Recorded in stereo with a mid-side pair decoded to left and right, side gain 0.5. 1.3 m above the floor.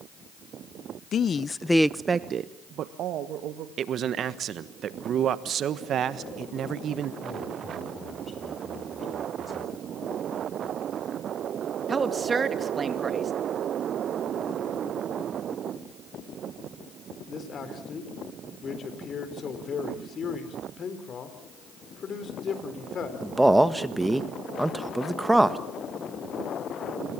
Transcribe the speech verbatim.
These they expected, but all were over. It was an accident that grew up so fast it never even... How absurd, exclaimed Grace. This accident, which appeared so very serious to Pencroft, produced different effects. The ball should be on top of the cross.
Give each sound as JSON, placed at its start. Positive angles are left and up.
{"t": 1.1, "sound": "a woman speaking", "azimuth_deg": 50, "distance_m": 0.9}
{"t": 3.8, "sound": "a man speaking", "azimuth_deg": -55, "distance_m": 1.4}
{"t": 7.2, "sound": "a man speaking", "azimuth_deg": 25, "distance_m": 8.5}
{"t": 11.9, "sound": "a woman speaking", "azimuth_deg": -30, "distance_m": 2.0}
{"t": 17.3, "sound": "a man speaking", "azimuth_deg": 50, "distance_m": 4.5}
{"t": 23.2, "sound": "a man speaking", "azimuth_deg": -5, "distance_m": 1.5}